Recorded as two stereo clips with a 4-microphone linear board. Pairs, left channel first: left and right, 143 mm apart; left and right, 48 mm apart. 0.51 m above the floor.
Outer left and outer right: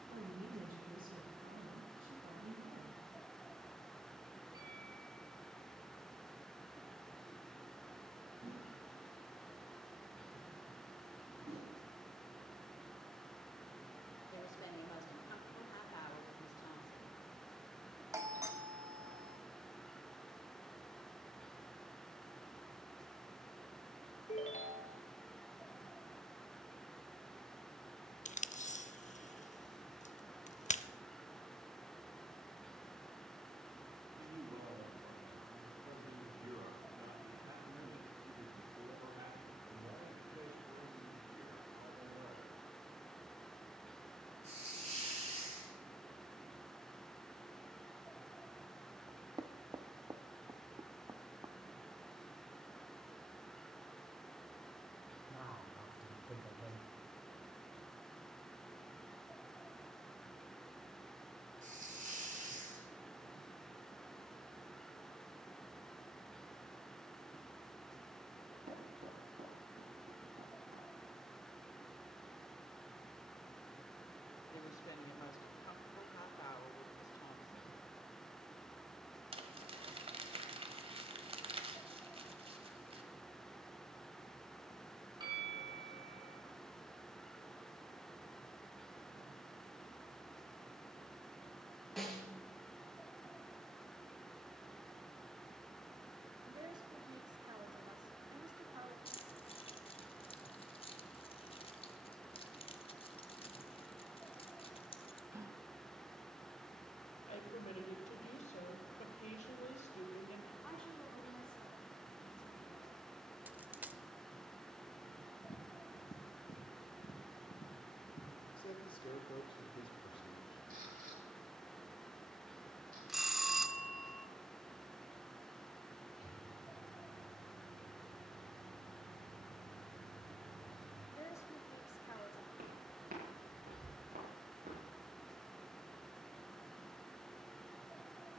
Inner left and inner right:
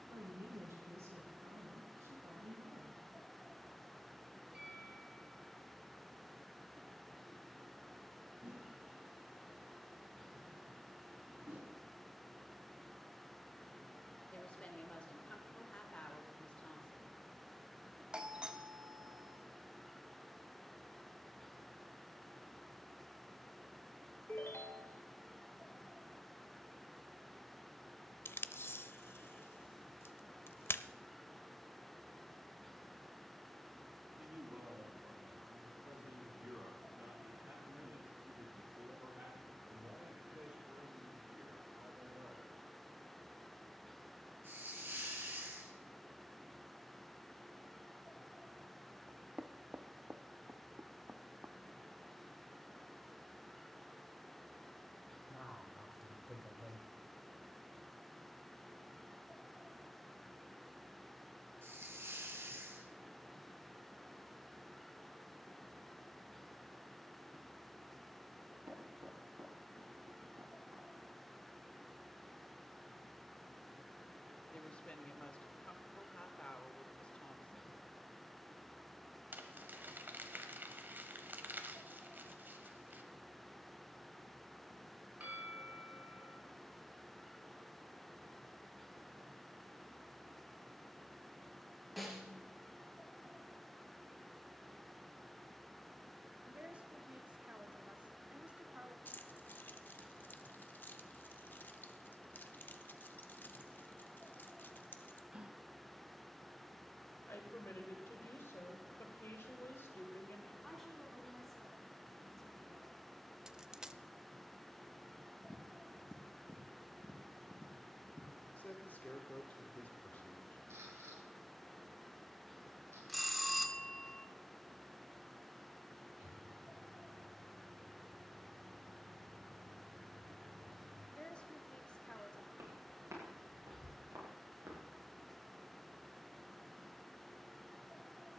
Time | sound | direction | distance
0.1 | a woman speaking | 75° right (ahead or behind) | 6 m
4.5 | a bell | 30° right (ahead or behind) | 8.5 m
8.4 | a whoosh | 45° right (ahead or behind) | 3.5 m
14.3 | a woman speaking | 25° left (ahead or behind) | 1.6 m
18.1 | a doorbell | 20° right (ahead or behind) | 1.3 m
24.3 | a ringtone | 55° left (ahead or behind) | 1.0 m
28.2 | tape being pulled | 55° left (ahead or behind) | 0.5 m
34.2 | a man speaking | 25° right (ahead or behind) | 9.5 m
39.6 | a man speaking | 25° right (ahead or behind) | 9 m
44.4 | a hiss | 50° right (ahead or behind) | 6.5 m
49.1 | knocking | 30° right (ahead or behind) | 0.8 m
55.3 | a man speaking | 5° right (ahead or behind) | 2.5 m
61.6 | a hiss | 60° right (ahead or behind) | 1.9 m
68.4 | knocking | 60° right (ahead or behind) | 4.5 m
74.5 | a woman speaking | 25° left (ahead or behind) | 1.5 m
79.3 | crumpling | 40° right (ahead or behind) | 1.4 m
85.2 | a bell | 35° right (ahead or behind) | 5.5 m
92.0 | a snare drum | centre (ahead or behind) | 3 m
96.5 | a woman speaking | 30° right (ahead or behind) | 0.9 m
99.0 | keys jangling | 40° left (ahead or behind) | 0.9 m
105.3 | a gasp | 20° right (ahead or behind) | 0.8 m
107.3 | a woman speaking | 55° left (ahead or behind) | 2 m
110.6 | a woman speaking | 5° left (ahead or behind) | 3.5 m
113.5 | a dropped coin | 10° right (ahead or behind) | 0.5 m
115.4 | tapping | 50° left (ahead or behind) | 4 m
118.6 | a man speaking | 35° left (ahead or behind) | 1.4 m
120.7 | a camera shutter | 80° right | 7 m
123.1 | a bell | centre (ahead or behind) | 0.8 m
126.2 | a microwave | 50° right (ahead or behind) | 9.5 m
131.1 | a woman speaking | 20° left (ahead or behind) | 1.3 m
132.6 | footsteps | 80° right | 8 m